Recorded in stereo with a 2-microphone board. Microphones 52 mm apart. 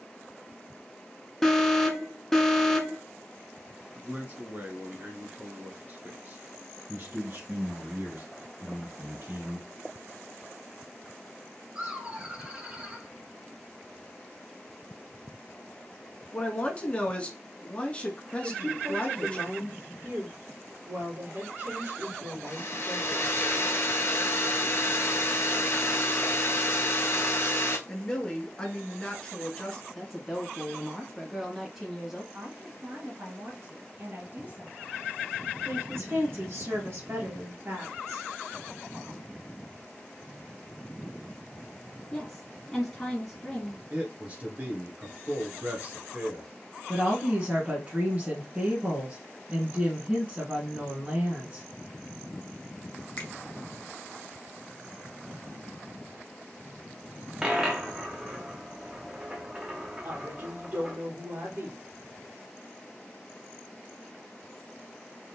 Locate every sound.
1.4 s an alarm: 5° left (ahead or behind), 0.9 m
4.0 s a man speaking: 40° right (ahead or behind), 1.4 m
6.9 s a man speaking: 55° right (ahead or behind), 2.5 m
11.8 s laughter: 25° right (ahead or behind), 1.6 m
16.3 s a man speaking: 25° left (ahead or behind), 1.2 m
18.4 s a woman speaking: 55° right (ahead or behind), 2.5 m
22.5 s a hair dryer: 55° left (ahead or behind), 0.8 m
27.9 s a woman speaking: 15° left (ahead or behind), 1.4 m
29.9 s a woman speaking: 5° right (ahead or behind), 1.3 m
32.3 s a woman speaking: 45° right (ahead or behind), 2.5 m
35.6 s a woman speaking: 55° right (ahead or behind), 2 m
42.1 s a woman speaking: centre (ahead or behind), 2 m
43.9 s a man speaking: 30° right (ahead or behind), 1.3 m
46.9 s a woman speaking: 25° right (ahead or behind), 1.4 m
53.2 s a finger snap: 25° left (ahead or behind), 1.4 m
57.4 s a dropped coin: 15° right (ahead or behind), 0.7 m
60.0 s a woman speaking: 50° right (ahead or behind), 2.5 m